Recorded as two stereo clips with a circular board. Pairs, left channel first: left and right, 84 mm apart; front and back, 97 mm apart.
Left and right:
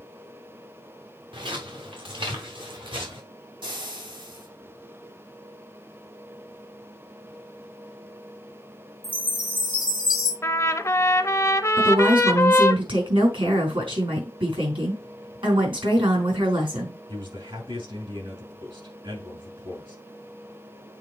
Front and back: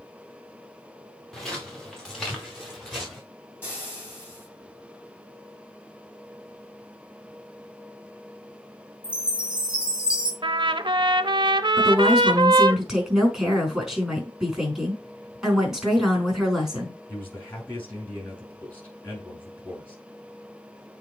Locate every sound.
1.3 s footsteps: 85° right, 2.5 m
3.6 s frying: 65° right, 5.5 m
9.0 s a chime: 100° right, 1.6 m
10.4 s a trumpet: 145° left, 0.6 m
11.8 s a woman speaking: 95° right, 4.5 m
17.1 s a man speaking: 70° right, 5.5 m